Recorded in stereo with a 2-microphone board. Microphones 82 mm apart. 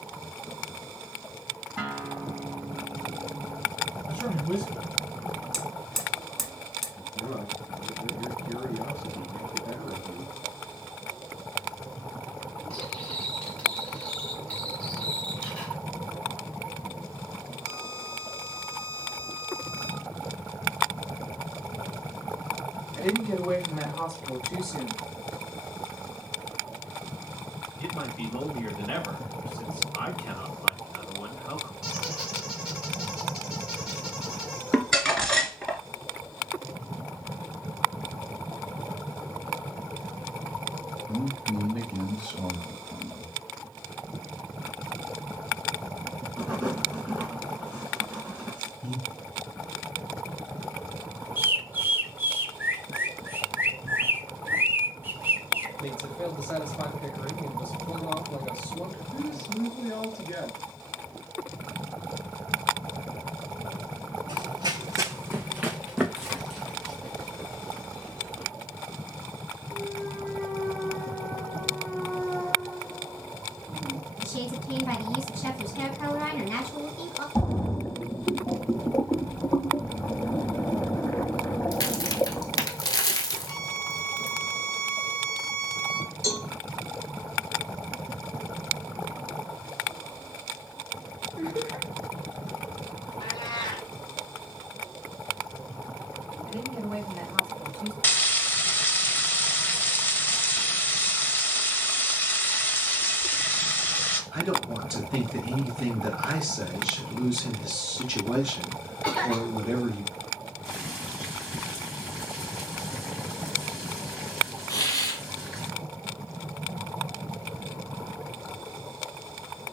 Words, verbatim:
What's wrong with whiskey? No, your curiosity makes it better with you. I didn't get away from that hospital too soon. It might be lonelier than ever, since I cannot find another one. How come? Don't be again sorrow. Mates had failed to satisfy Pickering and was flung off like a smoke. Pretty smoothly altogether. The shades obtained by the use of Scheffler's hair color line are natural looking. Oh. I didn't get away from that hospital too. I don't want to think that anything that I say should lose him his situation, or whatever you...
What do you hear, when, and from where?
1.8 s a guitar: 15° right (ahead or behind), 2.5 m
4.1 s a man speaking: 15° left (ahead or behind), 1.7 m
5.5 s hammering: centre (ahead or behind), 0.9 m
7.0 s a man speaking: 35° left (ahead or behind), 1.5 m
12.7 s cutlery clinking: 15° left (ahead or behind), 1.7 m
17.6 s a violin: 40° right (ahead or behind), 0.7 m
22.9 s a woman speaking: 5° left (ahead or behind), 2.0 m
27.8 s a man speaking: 20° left (ahead or behind), 1.5 m
31.8 s a squeak: 5° right (ahead or behind), 2.5 m
34.7 s crumpling: 10° left (ahead or behind), 0.9 m
41.1 s a man speaking: 15° right (ahead or behind), 1.5 m
46.4 s writing: 10° right (ahead or behind), 2.5 m
48.8 s breathing: centre (ahead or behind), 3 m
51.4 s a bird: 25° right (ahead or behind), 0.8 m
55.8 s a man speaking: 20° left (ahead or behind), 1.0 m
59.1 s a woman speaking: 35° left (ahead or behind), 1.9 m
64.3 s running footsteps: 70° right (ahead or behind), 0.6 m; by 68.5 s 10° left (ahead or behind), 2.5 m
69.7 s a clunk: 10° right (ahead or behind), 3 m
74.2 s a woman speaking: 30° left (ahead or behind), 2.5 m
77.3 s a splash: 30° left (ahead or behind), 0.6 m
81.7 s a crack: 55° left (ahead or behind), 0.9 m
83.5 s a violin: 15° left (ahead or behind), 1.8 m
86.2 s a cowbell: 45° right (ahead or behind), 1.7 m
91.4 s laughter: 5° right (ahead or behind), 3 m
93.2 s a cat meowing: 65° left (ahead or behind), 0.9 m
96.5 s a woman speaking: 25° right (ahead or behind), 1.1 m
98.0 s frying: 25° left (ahead or behind), 0.5 m
104.3 s a man speaking: 5° right (ahead or behind), 1.7 m
109.0 s a cough: 20° left (ahead or behind), 1.7 m
110.7 s boiling: 5° right (ahead or behind), 2.5 m
114.7 s a hiss: 45° left (ahead or behind), 1.4 m